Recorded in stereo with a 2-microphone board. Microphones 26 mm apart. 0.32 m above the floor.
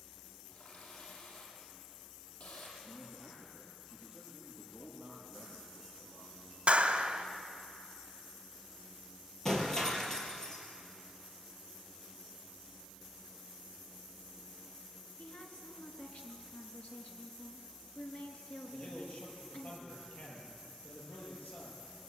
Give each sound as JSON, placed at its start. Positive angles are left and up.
{"t": 0.5, "sound": "a running tap", "side_deg": 65, "distance_m": 7.5}
{"t": 2.8, "sound": "a man speaking", "side_deg": -5, "distance_m": 9.5}
{"t": 6.7, "sound": "a clap", "side_deg": -45, "distance_m": 1.8}
{"t": 9.4, "sound": "breaking glass", "side_deg": 20, "distance_m": 5.0}
{"t": 15.2, "sound": "a woman speaking", "side_deg": 65, "distance_m": 4.0}
{"t": 18.7, "sound": "a man speaking", "side_deg": 80, "distance_m": 8.5}